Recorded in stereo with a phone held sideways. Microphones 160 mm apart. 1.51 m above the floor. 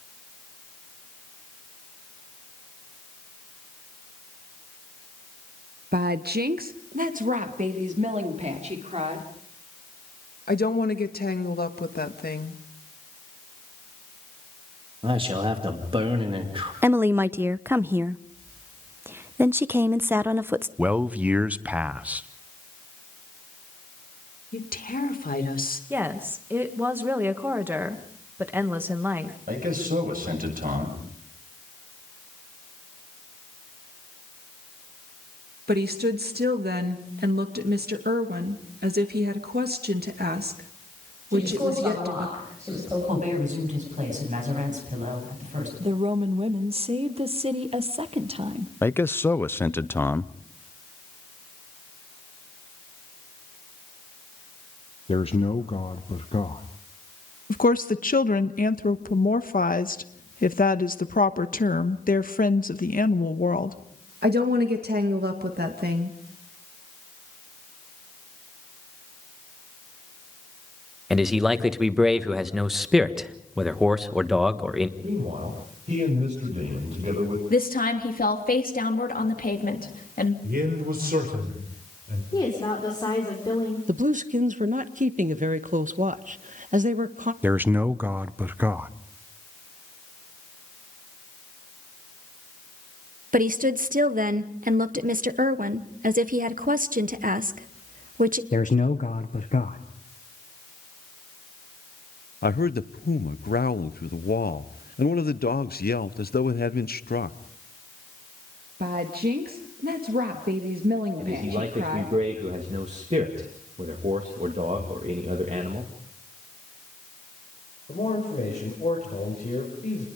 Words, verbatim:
By jinx, that's Rock Bailey's milling patch, he cried. I don't want to get tangled up with that thing. I shall have to burn in it. Emily, my dear, come here. Then she came and sat on a footstool. Twelve years pass. You terrified us. Yes, it was really a corridor, but endless in length. I guess so, assented Tom. But he stood still then and looked at Mister Irwin as if he had a question to ask, which it was yet to be. Colbert resumed his place in Mazarin's pillow at the first. The Roman women saved the city a second time. I guess so, assented Tom. There's no God but God. Of course, the children anthropomorphized, if that is the proper term, their friends of the animal world. I don't want to get tangled up with that thing. And is he likely to be brave who has no spirit, whether horse or dog or in... Meanwhile, he and Mister Damon, together with... This time he fell face downward on the pavement, and... The end was certain. And... He is not the size of Billy. The Blueskins were not keeping a very close watch, as they were... Con- There's no God but God. But he stood still then and looked at Mister Irwin as if he had a question to ask, which... There's no God but God. I heard the puma growling through the wall, and one of the dogs yelped as though it had been struck. By jinx, that's Rock Bailey's milling patch. And is he likely to be brave who has no spirit, whether horse or dog or any other animal? For more information or to volunteer, please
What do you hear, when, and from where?
5.9 s a woman speaking: 65° right (ahead or behind), 0.8 m; by 9.2 s 45° right (ahead or behind), 4.5 m
10.5 s a woman speaking: 75° left (ahead or behind), 1.6 m
15.0 s a man speaking: 35° right (ahead or behind), 2.5 m
16.8 s a woman speaking: 15° right (ahead or behind), 0.7 m
20.8 s a man speaking: 10° right (ahead or behind), 0.7 m
24.5 s a woman speaking: 65° left (ahead or behind), 2.5 m
25.9 s a woman speaking: 15° right (ahead or behind), 1.7 m
29.5 s a man speaking: 60° right (ahead or behind), 7.5 m
35.7 s a woman speaking: 85° right, 2.5 m
41.3 s a woman speaking: 20° right (ahead or behind), 8 m
43.1 s a woman speaking: 50° right (ahead or behind), 8 m
45.8 s a woman speaking: 40° right (ahead or behind), 1.5 m
48.8 s a man speaking: 15° left (ahead or behind), 0.5 m
55.1 s a man speaking: 40° left (ahead or behind), 1.0 m
57.5 s a woman speaking: 60° left (ahead or behind), 1.2 m
64.2 s a woman speaking: 85° right, 1.9 m
71.1 s a man speaking: centre (ahead or behind), 1.2 m
75.0 s a man speaking: 45° right (ahead or behind), 6.5 m
77.5 s a woman speaking: 65° left (ahead or behind), 3 m
80.4 s a man speaking: 70° right (ahead or behind), 4.5 m
82.3 s a woman speaking: 25° left (ahead or behind), 4 m
83.9 s a woman speaking: 55° right (ahead or behind), 1.1 m
87.4 s a man speaking: 10° right (ahead or behind), 0.7 m
93.3 s a woman speaking: 60° right (ahead or behind), 1.1 m
98.5 s a man speaking: 55° left (ahead or behind), 1.0 m
102.4 s a man speaking: 75° left (ahead or behind), 0.8 m
108.8 s a woman speaking: 75° right (ahead or behind), 2 m
111.2 s a man speaking: 45° right (ahead or behind), 2.5 m
117.9 s a man speaking: 45° left (ahead or behind), 5.5 m